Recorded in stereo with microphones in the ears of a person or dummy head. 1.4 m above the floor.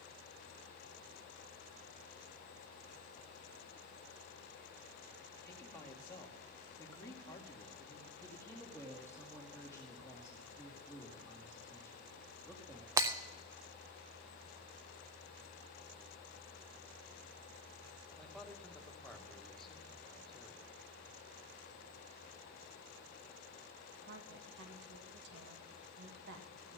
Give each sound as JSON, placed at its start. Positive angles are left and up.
{"t": 5.4, "sound": "a man speaking", "side_deg": 15, "distance_m": 2.0}
{"t": 8.2, "sound": "a man speaking", "side_deg": -15, "distance_m": 2.0}
{"t": 13.0, "sound": "breaking glass", "side_deg": -10, "distance_m": 0.5}
{"t": 18.2, "sound": "a man speaking", "side_deg": 5, "distance_m": 1.8}
{"t": 24.1, "sound": "a woman speaking", "side_deg": -60, "distance_m": 1.9}